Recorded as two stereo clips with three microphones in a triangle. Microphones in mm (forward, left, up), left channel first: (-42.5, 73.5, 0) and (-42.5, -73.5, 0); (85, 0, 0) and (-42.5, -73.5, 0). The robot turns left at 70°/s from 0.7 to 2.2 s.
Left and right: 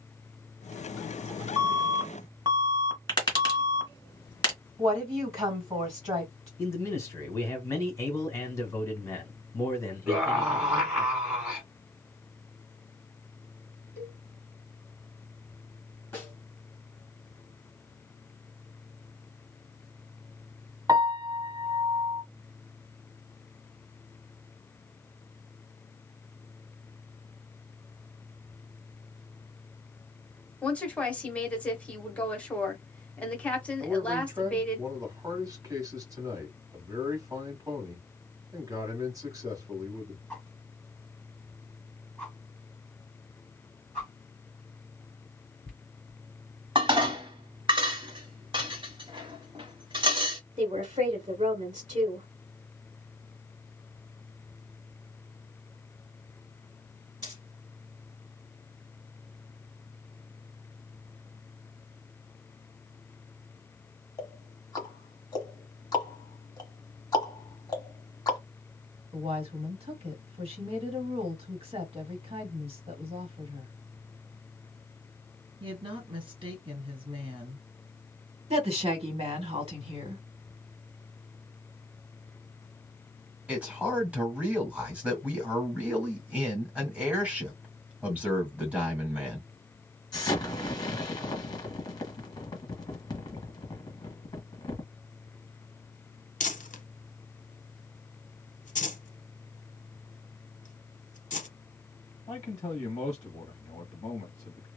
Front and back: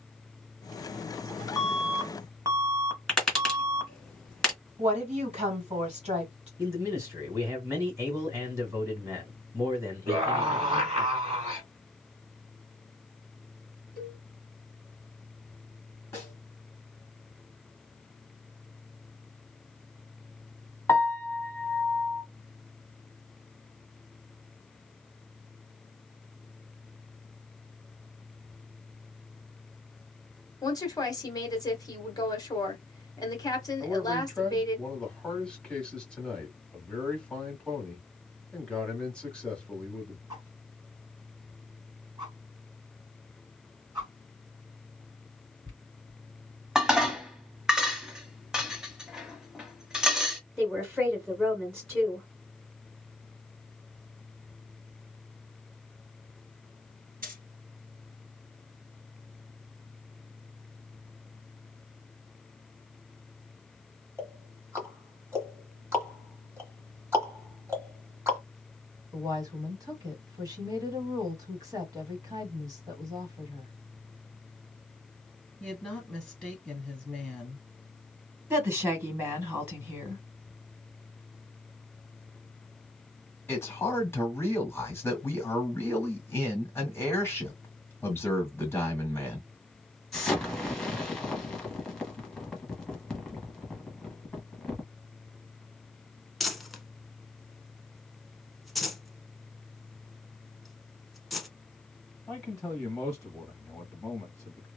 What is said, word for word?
What have you come for, Striped? In the ministry, we have many able and devoted men, more than eighty. Ah. Once or twice he made as if he would go ashore, and the captain However, at last debated one of the hardest cases tonight, a very fine pony, and got him in successfully with it. They were afraid of the Romans, too. The wise woman took it, for she made it a rule to accept every kindness that was offered her. He had not mistaken his man. That the shaggy man halting here. It's hard to realize that we are really in an airship, observed the Diamond Man. I can tell you most of what I know at the moment, said the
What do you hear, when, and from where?
1.6 s an alarm: 60° right, 1.0 m; by 3.9 s 105° right, 1.0 m
3.1 s tapping: 115° left, 1.4 m
4.8 s a woman speaking: 145° right, 2.0 m
6.6 s a man speaking: 150° left, 1.6 m
10.1 s a scream: 150° right, 1.8 m
14.0 s a cowbell: 165° right, 1.3 m
16.1 s a snare drum: 50° left, 1.7 m
20.9 s a piano: 35° right, 1.3 m
30.6 s a woman speaking: 20° left, 1.2 m
33.8 s a man speaking: 50° right, 1.2 m
40.3 s a whoosh: 170° left, 1.9 m
46.8 s dishes clattering: 65° right, 1.0 m
50.6 s a woman speaking: 60° right, 1.3 m
57.2 s a dropped coin: 150° right, 1.6 m
64.2 s ticking: 145° left, 1.2 m
69.1 s a woman speaking: 95° right, 1.4 m
75.6 s a woman speaking: 55° right, 1.9 m
78.5 s a woman speaking: 75° right, 1.7 m
83.5 s a man speaking: 20° right, 1.7 m
90.1 s an explosion: 115° left, 1.3 m
96.4 s crumpling: 120° left, 0.5 m
102.3 s a man speaking: 110° left, 1.1 m